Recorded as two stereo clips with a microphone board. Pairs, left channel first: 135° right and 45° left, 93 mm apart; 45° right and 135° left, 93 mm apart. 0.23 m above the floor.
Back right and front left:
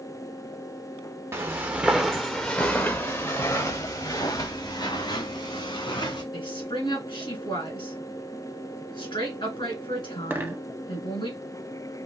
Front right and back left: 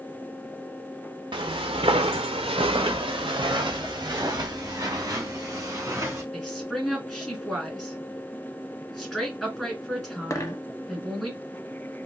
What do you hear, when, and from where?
1.3 s footsteps: 105° left, 0.9 m; by 6.2 s 165° right, 3 m
6.3 s a woman speaking: 135° right, 2.5 m
10.3 s a dropped coin: 10° right, 0.6 m